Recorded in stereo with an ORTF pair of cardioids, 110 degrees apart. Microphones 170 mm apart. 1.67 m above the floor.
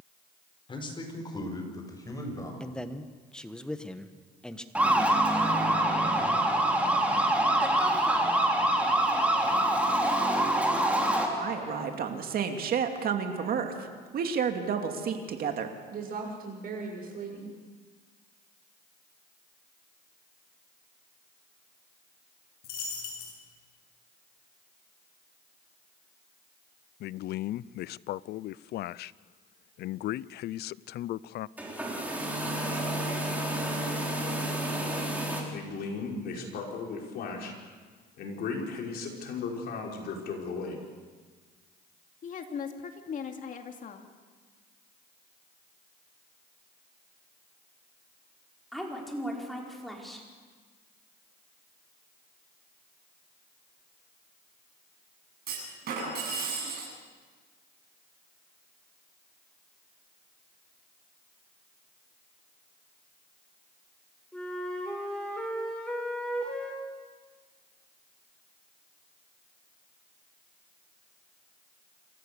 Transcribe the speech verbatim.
Hence they concluded that the human bowel... And then she was with him, and she... I arrived on the same ship coming from Earth. We shared a double seat together. It is often very misleading. They gleam, they sparkle, they flash, in great heavy September clouds. They gleam, they sparkle, they flash, and great heavy September clouds drift over the lake. He has the most perfect manners I ever saw. I want to mortify the flesh.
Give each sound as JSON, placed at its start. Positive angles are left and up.
{"t": 0.7, "sound": "a man speaking", "azimuth_deg": 30, "distance_m": 4.5}
{"t": 2.6, "sound": "a man speaking", "azimuth_deg": 5, "distance_m": 1.4}
{"t": 4.8, "sound": "a siren", "azimuth_deg": -10, "distance_m": 3.0}
{"t": 11.4, "sound": "a woman speaking", "azimuth_deg": -55, "distance_m": 2.5}
{"t": 15.9, "sound": "a woman speaking", "azimuth_deg": -55, "distance_m": 7.0}
{"t": 22.6, "sound": "a dropped coin", "azimuth_deg": 65, "distance_m": 7.5}
{"t": 27.0, "sound": "a man speaking", "azimuth_deg": 65, "distance_m": 0.5}
{"t": 31.6, "sound": "a hair dryer", "azimuth_deg": -10, "distance_m": 4.5}
{"t": 35.5, "sound": "a man speaking", "azimuth_deg": 60, "distance_m": 5.0}
{"t": 42.2, "sound": "a woman speaking", "azimuth_deg": 50, "distance_m": 2.5}
{"t": 48.7, "sound": "a woman speaking", "azimuth_deg": 0, "distance_m": 5.0}
{"t": 55.5, "sound": "a clunk", "azimuth_deg": -60, "distance_m": 7.5}
{"t": 64.3, "sound": "a flute", "azimuth_deg": 5, "distance_m": 5.0}